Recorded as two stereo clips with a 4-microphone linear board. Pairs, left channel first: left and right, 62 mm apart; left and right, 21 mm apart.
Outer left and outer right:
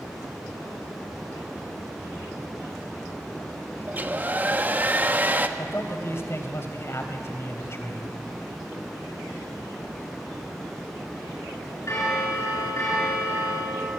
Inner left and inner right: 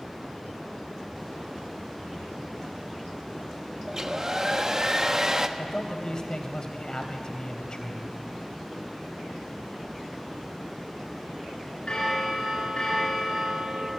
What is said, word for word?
Both of these things must be happy to be in the tree.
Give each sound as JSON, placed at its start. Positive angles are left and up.
{"t": 3.9, "sound": "a hair dryer", "side_deg": -30, "distance_m": 1.2}
{"t": 5.6, "sound": "a man speaking", "side_deg": 45, "distance_m": 3.0}
{"t": 11.9, "sound": "a bell", "side_deg": 45, "distance_m": 9.5}